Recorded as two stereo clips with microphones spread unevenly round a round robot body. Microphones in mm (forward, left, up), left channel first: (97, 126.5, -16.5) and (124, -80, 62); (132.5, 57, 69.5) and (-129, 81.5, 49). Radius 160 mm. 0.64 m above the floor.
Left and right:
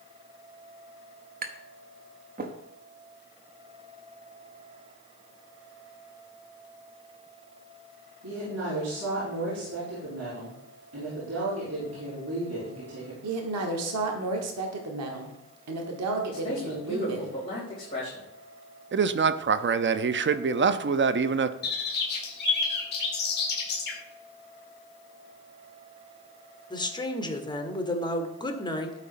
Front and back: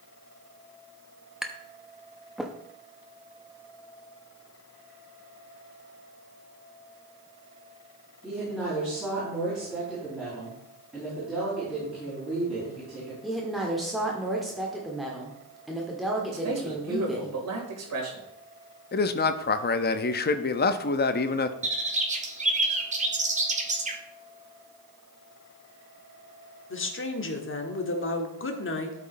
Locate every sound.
1.4 s tapping: 110° right, 0.9 m
8.2 s a woman speaking: 100° right, 6 m
13.2 s a woman speaking: 95° right, 1.5 m
16.3 s a man speaking: 160° left, 3.5 m
18.9 s a man speaking: 45° right, 0.6 m
21.6 s a bird: 115° left, 2.0 m
26.7 s a woman speaking: 35° left, 1.7 m